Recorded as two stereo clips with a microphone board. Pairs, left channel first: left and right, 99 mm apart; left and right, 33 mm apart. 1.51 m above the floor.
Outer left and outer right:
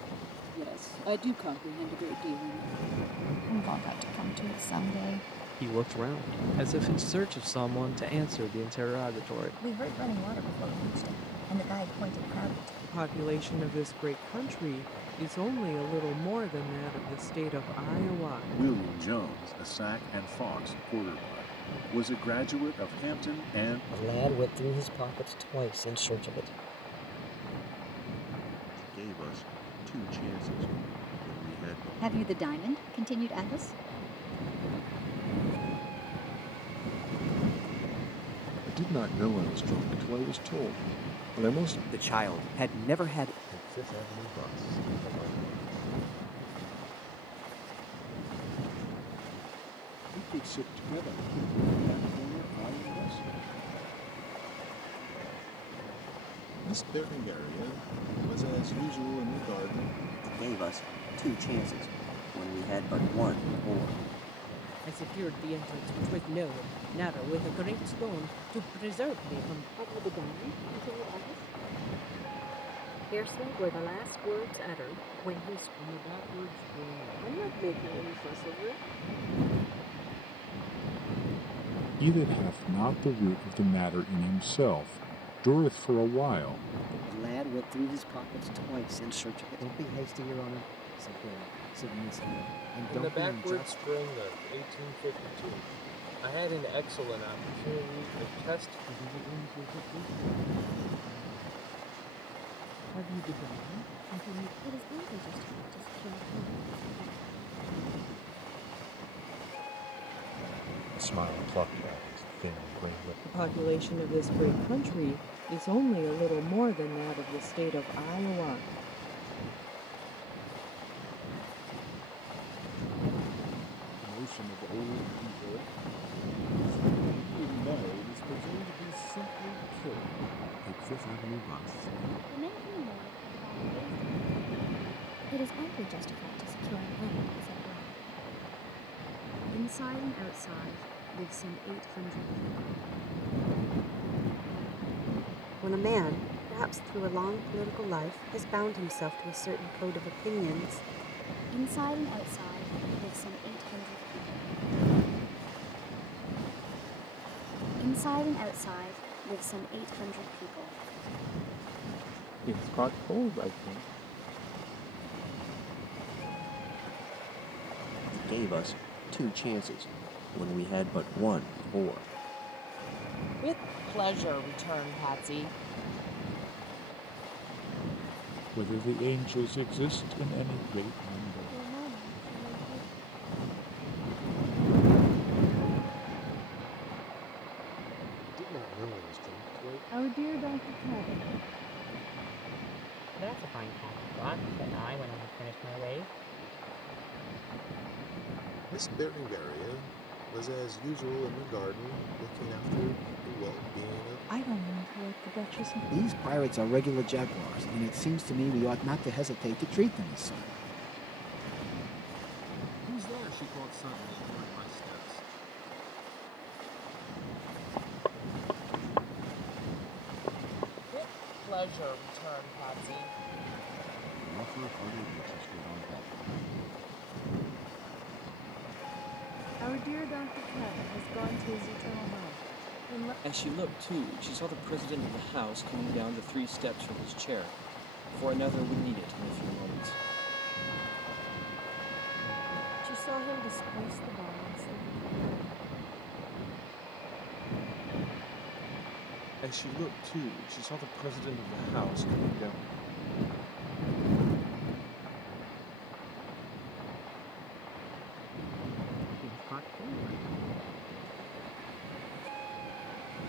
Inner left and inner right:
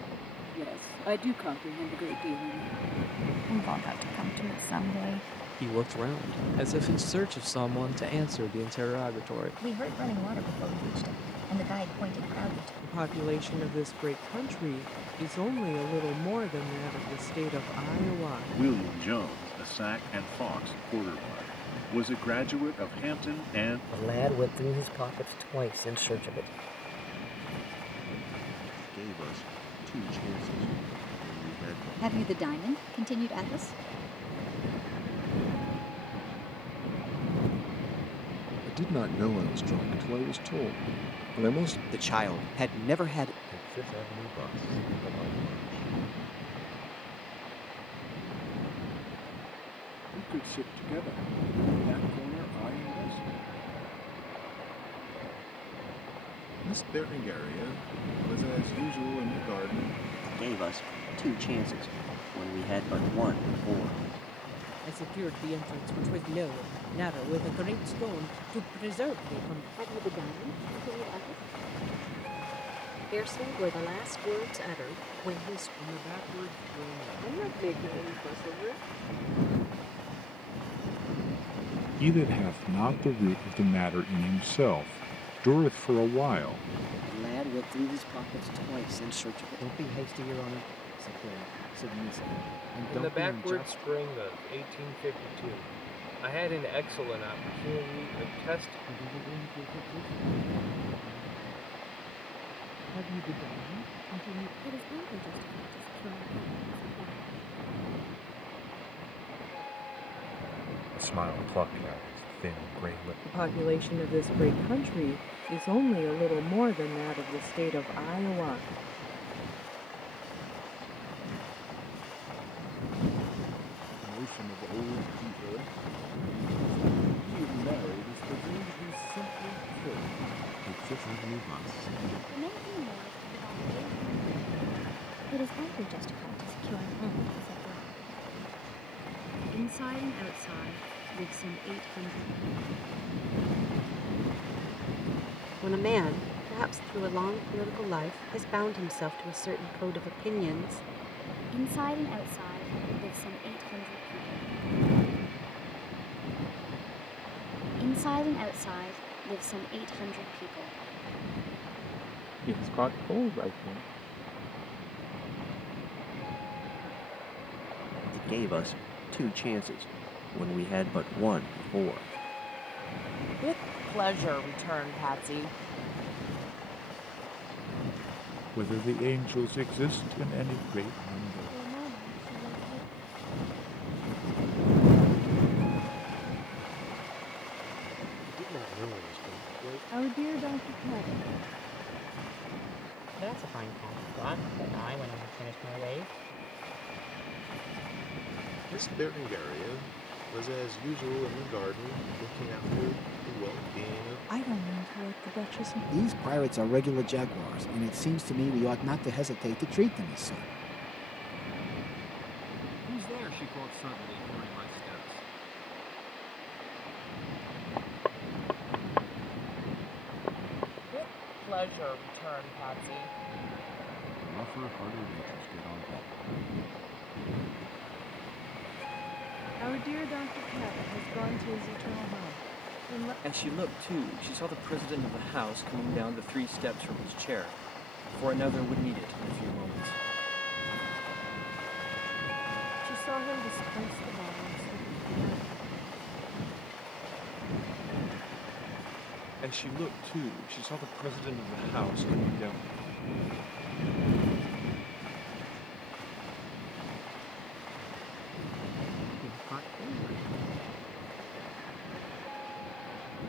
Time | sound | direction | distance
0.5 | a woman speaking | 75° right (ahead or behind) | ?
3.5 | a woman speaking | 60° left (ahead or behind) | ?
5.6 | a man speaking | 10° right (ahead or behind) | ?
9.6 | a woman speaking | 30° left (ahead or behind) | ?
12.8 | a woman speaking | centre (ahead or behind) | ?
18.6 | a man speaking | 45° left (ahead or behind) | ?
23.9 | a man speaking | 85° left | ?
28.8 | a man speaking | 5° left (ahead or behind) | ?
32.0 | a woman speaking | 5° right (ahead or behind) | ?
38.7 | a man speaking | 10° right (ahead or behind) | ?
41.9 | a man speaking | 20° left (ahead or behind) | ?
43.5 | a man speaking | 45° left (ahead or behind) | ?
50.1 | a man speaking | 75° left (ahead or behind) | ?
56.6 | a man speaking | 70° left (ahead or behind) | ?
60.2 | a man speaking | 30° left (ahead or behind) | ?
64.8 | a woman speaking | 5° right (ahead or behind) | ?
69.8 | a woman speaking | 45° right (ahead or behind) | ?
73.1 | a woman speaking | 15° left (ahead or behind) | ?
75.8 | a man speaking | 60° right (ahead or behind) | ?
77.2 | a woman speaking | 35° right (ahead or behind) | ?
82.0 | a man speaking | 55° left (ahead or behind) | ?
87.1 | a man speaking | centre (ahead or behind) | ?
89.6 | a man speaking | 35° left (ahead or behind) | ?
92.9 | a man speaking | 50° right (ahead or behind) | ?
98.9 | a man speaking | 55° right (ahead or behind) | ?
102.9 | a woman speaking | 30° left (ahead or behind) | ?
104.6 | a woman speaking | 60° right (ahead or behind) | ?
111.0 | a man speaking | 85° right | ?
113.2 | a woman speaking | 80° left | ?
124.0 | a man speaking | 65° left (ahead or behind) | ?
130.6 | a man speaking | 25° left (ahead or behind) | ?
132.3 | a woman speaking | 75° right (ahead or behind) | ?
135.3 | a woman speaking | 40° left (ahead or behind) | ?
139.5 | a woman speaking | 30° right (ahead or behind) | ?
145.6 | a woman speaking | 35° right (ahead or behind) | ?
151.5 | a woman speaking | 50° right (ahead or behind) | ?
157.8 | a woman speaking | 25° right (ahead or behind) | ?
162.5 | a man speaking | 40° left (ahead or behind) | ?
168.1 | a man speaking | 60° left (ahead or behind) | ?
173.4 | a woman speaking | 75° left (ahead or behind) | ?
178.6 | a man speaking | 70° left (ahead or behind) | ?
181.5 | a woman speaking | 20° right (ahead or behind) | ?
188.3 | a man speaking | 45° right (ahead or behind) | ?
189.9 | a woman speaking | 30° right (ahead or behind) | ?
193.2 | a man speaking | 15° right (ahead or behind) | ?
198.7 | a man speaking | 45° left (ahead or behind) | ?
204.3 | a woman speaking | 10° right (ahead or behind) | ?
205.9 | a man speaking | 5° right (ahead or behind) | ?
212.9 | a man speaking | 45° right (ahead or behind) | ?
217.8 | knocking | 55° left (ahead or behind) | ?
220.9 | a woman speaking | 55° left (ahead or behind) | ?
224.2 | a man speaking | 65° right (ahead or behind) | ?
229.6 | a woman speaking | 30° left (ahead or behind) | ?
233.2 | a man speaking | 75° right (ahead or behind) | ?
239.8 | a trumpet | 45° left (ahead or behind) | ?
242.8 | a woman speaking | 65° right (ahead or behind) | ?
249.4 | a man speaking | 40° left (ahead or behind) | ?
259.2 | a man speaking | 20° right (ahead or behind) | ?